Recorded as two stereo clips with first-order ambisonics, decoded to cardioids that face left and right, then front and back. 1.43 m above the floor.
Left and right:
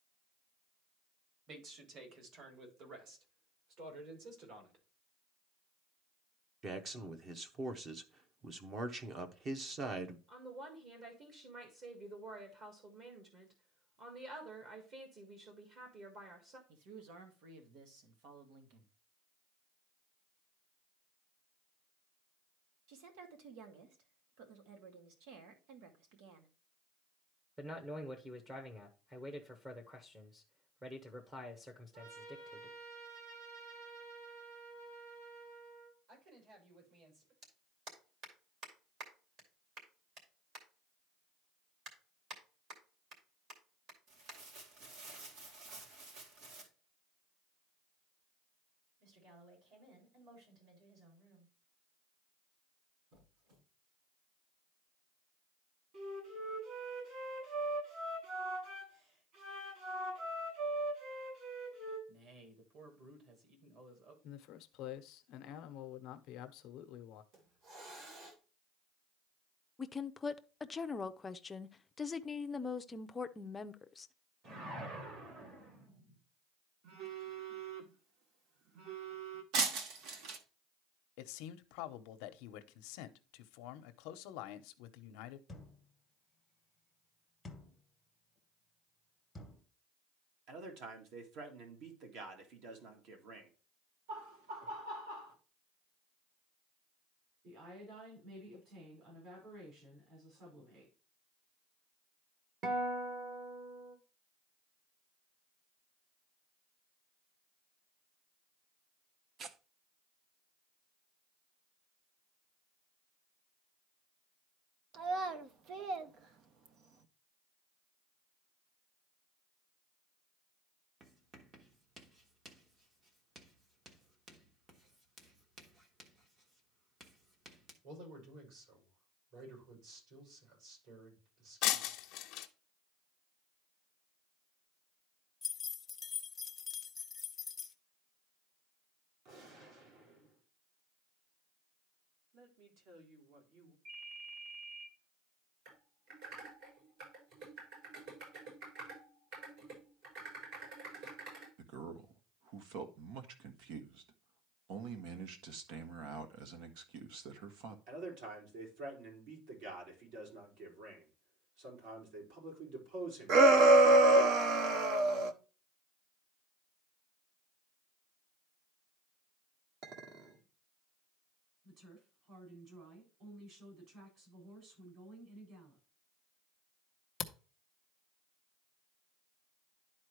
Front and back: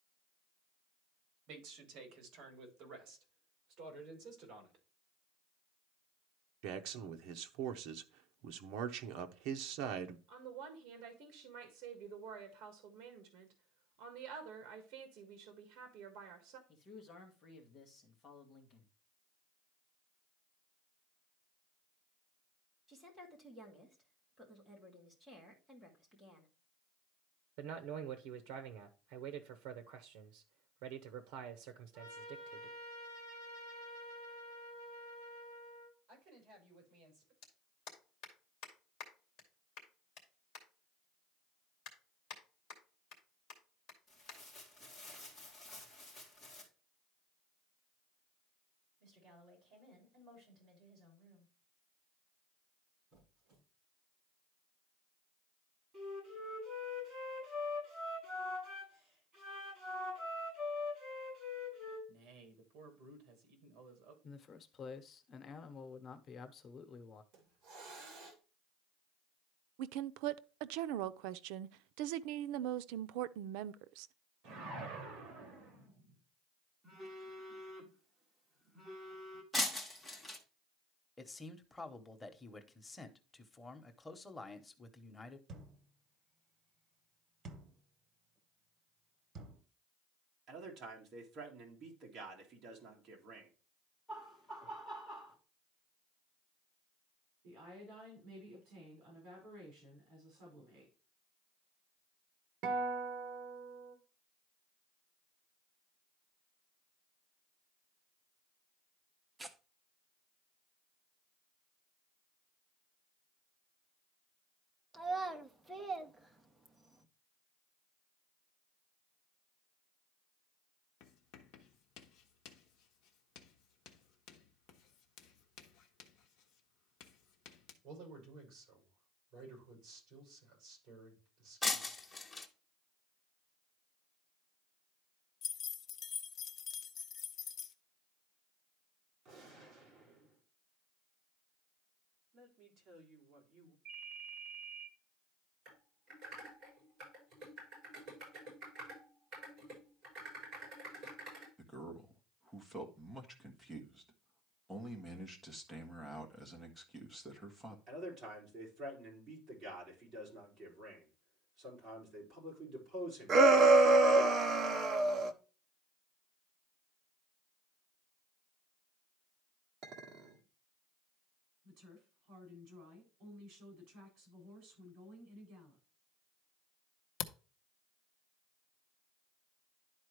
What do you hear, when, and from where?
1.5 s a man speaking: 140° right, 2.5 m; by 4.8 s 125° right, 4.5 m
6.6 s a man speaking: 155° right, 0.8 m
10.3 s a woman speaking: 145° right, 1.6 m
16.7 s a man speaking: 65° right, 1.9 m
22.9 s a woman speaking: 90° right, 2 m
27.6 s a man speaking: 165° right, 0.9 m
31.9 s a trumpet: 120° right, 4.5 m
36.1 s a woman speaking: 130° right, 5 m
37.4 s a clap: 40° right, 2.5 m
44.1 s tearing paper: 80° right, 3.5 m
49.0 s a woman speaking: 110° right, 6.5 m
53.1 s a squeak: 120° right, 5.5 m
55.9 s a flute: 110° right, 6.5 m
62.1 s a man speaking: 145° right, 2 m
64.2 s a man speaking: 60° left, 0.9 m
67.3 s a hiss: 135° right, 2.5 m
69.8 s a woman speaking: 165° left, 0.5 m
74.4 s a whoosh: 135° right, 3.5 m
76.8 s a phone buzzing: 105° right, 1.8 m
79.5 s breaking glass: 80° right, 1.3 m
81.2 s a man speaking: 80° left, 0.8 m
85.5 s a thud: 165° left, 1.2 m
90.5 s a man speaking: 120° right, 2 m
94.1 s laughter: 80° right, 3 m
97.4 s a woman speaking: 140° right, 5 m
102.6 s a guitar: 145° right, 1.5 m
109.4 s tearing paper: 105° right, 0.5 m
114.9 s a child speaking: 100° right, 0.8 m
121.0 s writing: 25° right, 1.3 m
127.8 s a man speaking: 125° right, 6 m
131.6 s breaking glass: 75° left, 0.9 m
135.4 s keys jangling: 20° left, 0.6 m
139.2 s a gunshot: 120° right, 4 m
142.3 s a woman speaking: 115° right, 3.5 m
143.8 s a ringtone: 100° right, 4.5 m
145.7 s typing on a keyboard: 115° right, 7 m
151.6 s a man speaking: 90° right, 1.6 m
157.9 s a man speaking: 110° right, 5 m
163.3 s a shout: 120° right, 1.1 m
169.8 s a clink: 125° right, 1.8 m
171.6 s a woman speaking: 140° right, 6 m
177.2 s a camera shutter: 25° left, 0.7 m